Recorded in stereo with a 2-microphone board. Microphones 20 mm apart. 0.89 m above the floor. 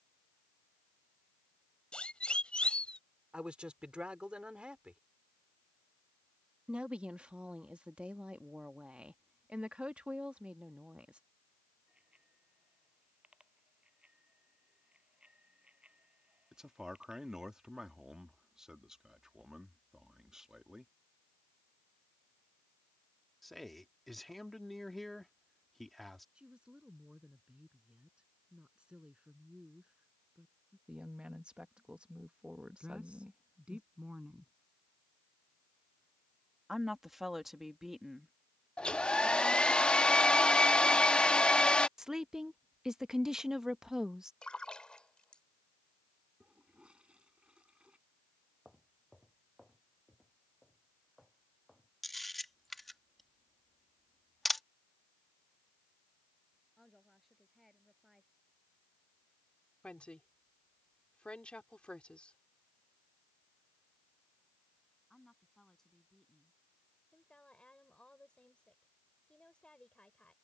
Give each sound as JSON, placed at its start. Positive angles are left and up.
{"t": 1.9, "sound": "a siren", "side_deg": 60}
{"t": 3.3, "sound": "a man speaking", "side_deg": -65}
{"t": 6.7, "sound": "a woman speaking", "side_deg": -75}
{"t": 11.9, "sound": "a bicycle bell", "side_deg": -65}
{"t": 16.5, "sound": "a man speaking", "side_deg": -30}
{"t": 23.4, "sound": "a man speaking", "side_deg": 5}
{"t": 26.4, "sound": "a woman speaking", "side_deg": -60}
{"t": 30.9, "sound": "a woman speaking", "side_deg": -60}
{"t": 32.8, "sound": "a woman speaking", "side_deg": -70}
{"t": 36.7, "sound": "a woman speaking", "side_deg": -10}
{"t": 38.8, "sound": "a hair dryer", "side_deg": 65}
{"t": 42.0, "sound": "a woman speaking", "side_deg": -30}
{"t": 44.4, "sound": "a splash", "side_deg": 50}
{"t": 46.4, "sound": "a toilet flushing", "side_deg": -65}
{"t": 48.6, "sound": "footsteps", "side_deg": 20}
{"t": 52.0, "sound": "a camera shutter", "side_deg": 5}
{"t": 56.8, "sound": "a woman speaking", "side_deg": 0}
{"t": 59.8, "sound": "a woman speaking", "side_deg": 70}
{"t": 65.1, "sound": "a woman speaking", "side_deg": 20}
{"t": 67.1, "sound": "a woman speaking", "side_deg": 65}